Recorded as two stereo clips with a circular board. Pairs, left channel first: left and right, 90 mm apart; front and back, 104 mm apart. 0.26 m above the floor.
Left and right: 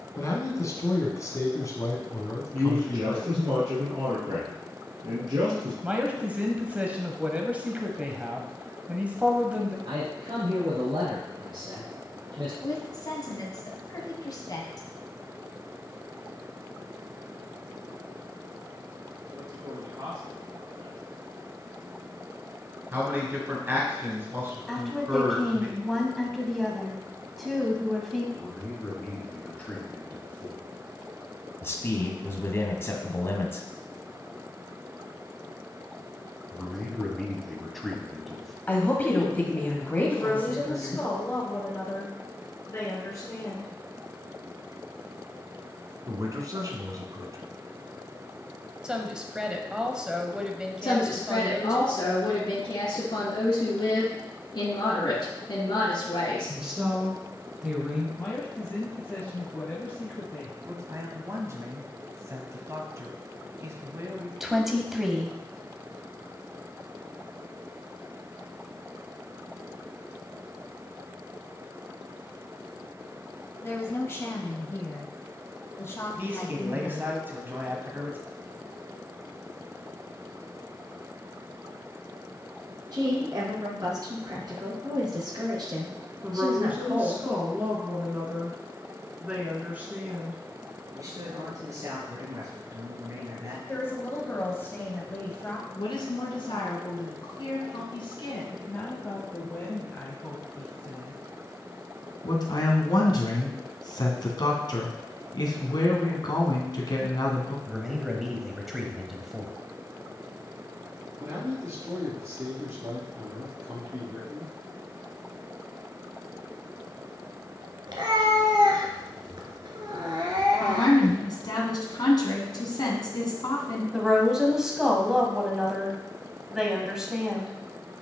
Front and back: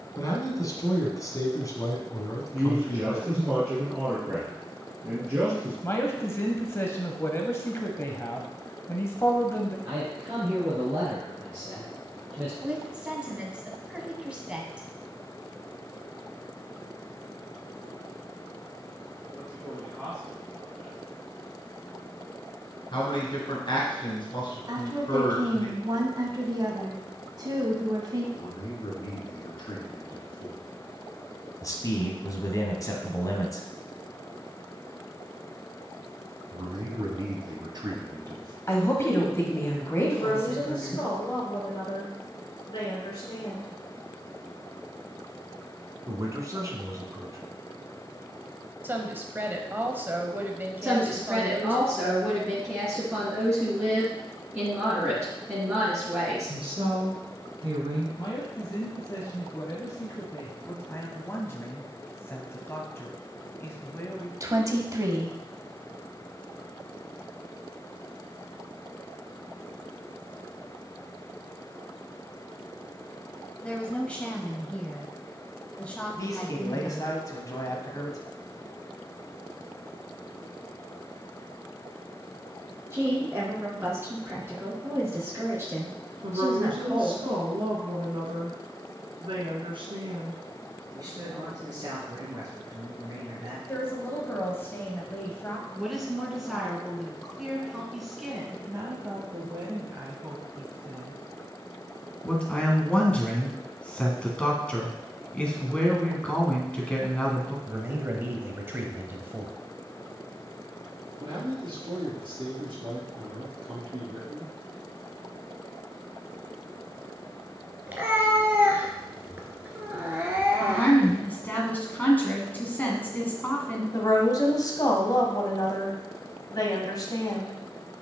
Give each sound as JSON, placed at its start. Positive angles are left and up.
{"t": 0.2, "sound": "a man speaking", "azimuth_deg": 45, "distance_m": 1.8}
{"t": 2.5, "sound": "a man speaking", "azimuth_deg": -120, "distance_m": 4.0}
{"t": 5.8, "sound": "a man speaking", "azimuth_deg": -35, "distance_m": 1.1}
{"t": 9.8, "sound": "a man speaking", "azimuth_deg": -120, "distance_m": 4.0}
{"t": 12.6, "sound": "a woman speaking", "azimuth_deg": 105, "distance_m": 2.0}
{"t": 19.3, "sound": "a man speaking", "azimuth_deg": -85, "distance_m": 2.5}
{"t": 22.9, "sound": "a man speaking", "azimuth_deg": -30, "distance_m": 2.5}
{"t": 24.7, "sound": "a woman speaking", "azimuth_deg": 180, "distance_m": 1.4}
{"t": 28.4, "sound": "a man speaking", "azimuth_deg": 20, "distance_m": 2.5}
{"t": 31.6, "sound": "a man speaking", "azimuth_deg": 40, "distance_m": 1.4}
{"t": 36.5, "sound": "a man speaking", "azimuth_deg": 180, "distance_m": 1.9}
{"t": 38.7, "sound": "a woman speaking", "azimuth_deg": 35, "distance_m": 1.7}
{"t": 40.1, "sound": "a woman speaking", "azimuth_deg": 40, "distance_m": 3.5}
{"t": 46.1, "sound": "a man speaking", "azimuth_deg": -130, "distance_m": 2.0}
{"t": 48.8, "sound": "a woman speaking", "azimuth_deg": -155, "distance_m": 1.1}
{"t": 50.8, "sound": "a woman speaking", "azimuth_deg": 100, "distance_m": 2.5}
{"t": 56.5, "sound": "a woman speaking", "azimuth_deg": -170, "distance_m": 3.0}
{"t": 58.2, "sound": "a man speaking", "azimuth_deg": 30, "distance_m": 1.4}
{"t": 60.6, "sound": "a man speaking", "azimuth_deg": -55, "distance_m": 1.3}
{"t": 64.4, "sound": "a woman speaking", "azimuth_deg": -175, "distance_m": 1.2}
{"t": 73.6, "sound": "a woman speaking", "azimuth_deg": 65, "distance_m": 1.0}
{"t": 76.2, "sound": "a man speaking", "azimuth_deg": -35, "distance_m": 1.7}
{"t": 82.9, "sound": "a woman speaking", "azimuth_deg": -120, "distance_m": 3.5}
{"t": 86.2, "sound": "a woman speaking", "azimuth_deg": -160, "distance_m": 2.5}
{"t": 90.9, "sound": "a man speaking", "azimuth_deg": -135, "distance_m": 4.0}
{"t": 93.7, "sound": "a woman speaking", "azimuth_deg": 50, "distance_m": 1.5}
{"t": 95.7, "sound": "a woman speaking", "azimuth_deg": 90, "distance_m": 3.0}
{"t": 98.7, "sound": "a woman speaking", "azimuth_deg": 135, "distance_m": 1.3}
{"t": 102.2, "sound": "a man speaking", "azimuth_deg": 75, "distance_m": 2.0}
{"t": 107.7, "sound": "a man speaking", "azimuth_deg": -175, "distance_m": 1.0}
{"t": 111.2, "sound": "a man speaking", "azimuth_deg": -145, "distance_m": 4.0}
{"t": 117.9, "sound": "a cat meowing", "azimuth_deg": -110, "distance_m": 1.5}
{"t": 120.6, "sound": "a woman speaking", "azimuth_deg": 70, "distance_m": 1.7}
{"t": 123.9, "sound": "a woman speaking", "azimuth_deg": -10, "distance_m": 1.7}